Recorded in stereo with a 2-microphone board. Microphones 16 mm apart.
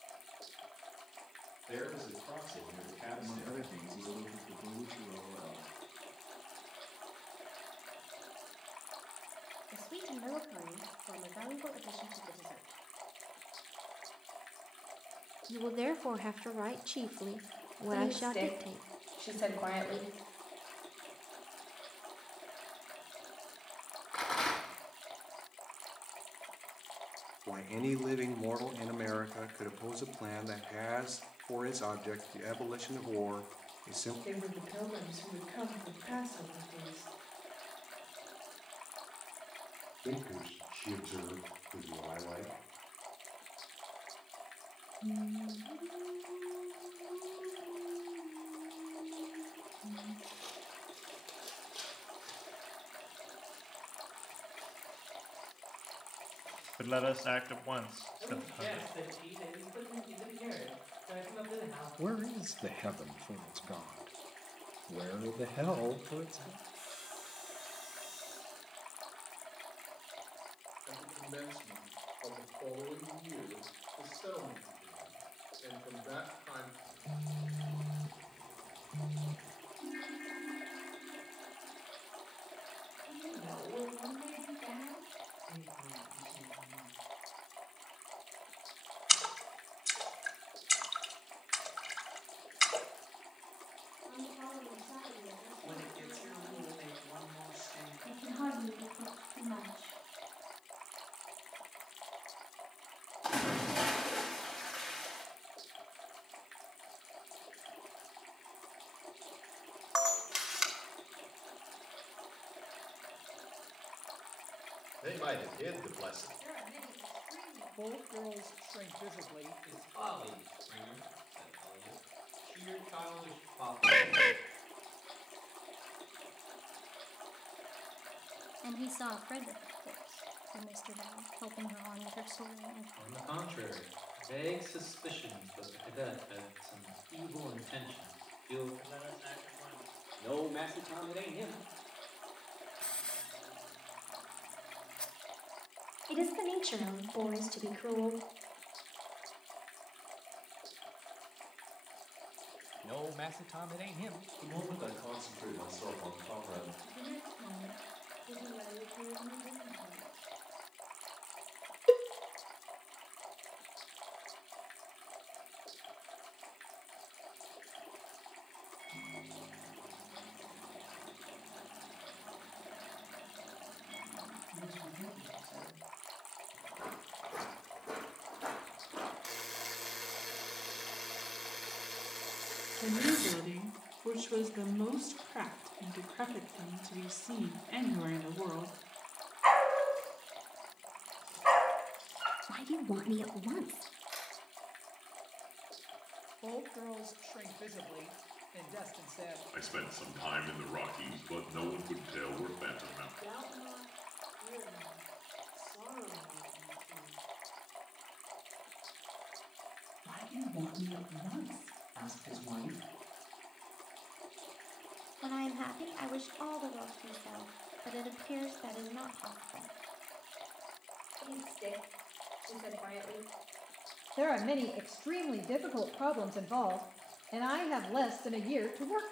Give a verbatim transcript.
There was a crossing near the cab stand. Among other things, he located the Boichiro. The sweet and mellow pines form a valuable addition to the dessert. You will therefore have to write chiefly what I shall dictate, she said quietly. Why any living mortal in America could oppose a plan that has for its object the abolition of war is simply... They were the pilgrims who would come for the Passover days. Thinkers, she observed, is what I like. But let us act at once, said the yes, said she, and we put him into the carriage. So I come up to the house. Where is the heaven for its God? Where the hell for its God? At the commencement of the following year, the settlement began, and from that time... No, we're one way back. When it gets here, we will make one more stand. I can hardly be cooked too much. They might have hid the blessing. There are many extremely... Both girls shrink visibly. It's folly, Springer, said Elliot. Sheer childish folly. And he saw Frederick, of course, said Mister Bell, helping her on with her story. On the contrary, vague suspicions that the cadet had some evil intentions. You'll let us act at once. No, Master Tom, it ain't him. It is the nature of boys to be cruel. No, Master Tom, it ain't him. The moment I concentrate myself on Comrade. The next moment is a letter to his moving heart. The new building, which was the most cracked and decrepit thing to be seen anywhere in the world. Why do you want me at once? Both girls shrank visibly, and Destin said, I spent some time in the Rockies, but no one could tell where Phantom Mountain. Doubt not, fear not, sorrow not, why do you want me at once? Asked his wife. When I am happy, I wish all the world to be so, but it appears that is not possible. Thanks, Dick, she said quietly. There are many extremely difficult problems involved, and I have less than a year to work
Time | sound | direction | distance
1.7 | a man speaking | 5° right (ahead or behind) | 7 m
3.2 | a man speaking | 35° right (ahead or behind) | 2.5 m
9.7 | a woman speaking | 40° left (ahead or behind) | 1.6 m
15.5 | a woman speaking | 70° right (ahead or behind) | 0.5 m
17.9 | a woman speaking | 50° left (ahead or behind) | 4 m
24.1 | a rattle | 30° left (ahead or behind) | 3 m
27.5 | a man speaking | 20° right (ahead or behind) | 0.9 m
34.2 | a woman speaking | centre (ahead or behind) | 6 m
40.0 | a man speaking | 40° left (ahead or behind) | 3 m
45.0 | singing | 35° right (ahead or behind) | 7.5 m
50.2 | footsteps | centre (ahead or behind) | 2.0 m
56.8 | a man speaking | 40° left (ahead or behind) | 0.8 m
58.2 | a man speaking | 15° right (ahead or behind) | 5.5 m
62.0 | a man speaking | 50° right (ahead or behind) | 0.9 m
66.7 | sawing | 25° right (ahead or behind) | 8.5 m
70.9 | a man speaking | centre (ahead or behind) | 5 m
76.9 | a phone buzzing | 5° left (ahead or behind) | 0.6 m
79.8 | a ringtone | 30° left (ahead or behind) | 4.5 m
83.1 | a woman speaking | 20° right (ahead or behind) | 3.5 m
89.1 | a splash | centre (ahead or behind) | 1.1 m
94.1 | a woman speaking | 35° right (ahead or behind) | 4 m
95.6 | a woman speaking | centre (ahead or behind) | 7 m
98.0 | a woman speaking | 15° right (ahead or behind) | 8 m
103.2 | a splash | 5° left (ahead or behind) | 3 m
110.0 | a camera shutter | 25° right (ahead or behind) | 1.7 m
115.0 | a man speaking | 50° left (ahead or behind) | 3.5 m
116.4 | a woman speaking | 10° right (ahead or behind) | 8 m
117.8 | a woman speaking | 5° right (ahead or behind) | 0.8 m
119.7 | a man speaking | 25° right (ahead or behind) | 4 m
123.8 | a bird | 5° left (ahead or behind) | 0.5 m
128.6 | a woman speaking | 5° right (ahead or behind) | 0.8 m
133.0 | a man speaking | 25° left (ahead or behind) | 4.5 m
138.8 | a man speaking | 15° right (ahead or behind) | 4.5 m
140.2 | a man speaking | 25° left (ahead or behind) | 4 m
142.8 | a hiss | 70° left (ahead or behind) | 0.5 m
146.1 | a woman speaking | 55° left (ahead or behind) | 1.6 m
152.8 | a man speaking | centre (ahead or behind) | 0.8 m
154.4 | a man speaking | 10° right (ahead or behind) | 6 m
156.8 | a woman speaking | 50° left (ahead or behind) | 2.0 m
161.9 | a cowbell | 25° right (ahead or behind) | 0.8 m
168.8 | a microwave | 35° right (ahead or behind) | 6.5 m
174.5 | a man speaking | 15° right (ahead or behind) | 8 m
176.5 | footsteps | 15° right (ahead or behind) | 4.5 m
179.2 | a buzzer | 10° left (ahead or behind) | 0.7 m
182.8 | a woman speaking | 25° right (ahead or behind) | 1.2 m
189.4 | a dog barking | 30° right (ahead or behind) | 2.5 m
192.5 | a woman speaking | 20° left (ahead or behind) | 0.8 m
194.1 | a camera shutter | 10° right (ahead or behind) | 2.5 m
196.4 | a woman speaking | 45° left (ahead or behind) | 1.1 m
199.5 | a man speaking | 30° left (ahead or behind) | 3 m
203.2 | a woman speaking | centre (ahead or behind) | 4.5 m
210.1 | a woman speaking | 20° right (ahead or behind) | 5.5 m
215.2 | a woman speaking | 35° left (ahead or behind) | 0.7 m
221.2 | a woman speaking | 20° right (ahead or behind) | 3.5 m
224.2 | a woman speaking | 5° left (ahead or behind) | 0.7 m